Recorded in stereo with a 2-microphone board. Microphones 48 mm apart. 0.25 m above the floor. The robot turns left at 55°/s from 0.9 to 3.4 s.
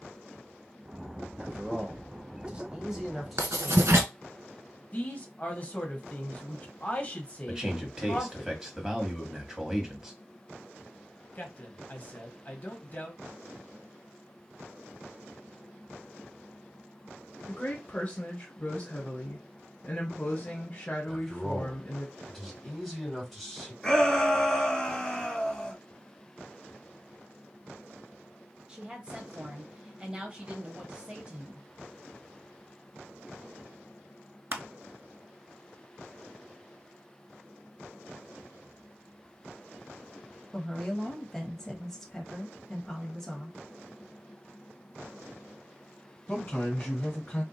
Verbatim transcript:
After all, it is easy enough to say. These are the sort of things which I should say. A change of taste profit. affects the value of natural agents. Captain, I said, I don't doubt. The great personage rose heavily, an imposing, shadowy After form all, in the. It is easy enough to see. She had sent for him, and now she didn't know what to say to him. Well, hurry along then, said Missus Pepper, and Polly was off. Sometimes you have a kind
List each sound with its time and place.
1.4 s a man speaking: 25° right (ahead or behind), 1.1 m; by 3.9 s centre (ahead or behind), 1.1 m
3.4 s writing: 80° right, 0.8 m
4.9 s a man speaking: 30° left (ahead or behind), 1.1 m
7.5 s a man speaking: 10° right (ahead or behind), 1.2 m
11.3 s a man speaking: 35° left (ahead or behind), 1.2 m
17.5 s a woman speaking: 25° left (ahead or behind), 1.1 m
21.1 s a man speaking: centre (ahead or behind), 1.8 m
23.8 s a shout: 15° left (ahead or behind), 2 m
28.7 s a woman speaking: 20° right (ahead or behind), 0.9 m
34.5 s crushing: 50° right (ahead or behind), 0.8 m
40.5 s a woman speaking: 10° left (ahead or behind), 1.4 m
46.3 s a man speaking: 25° left (ahead or behind), 1.6 m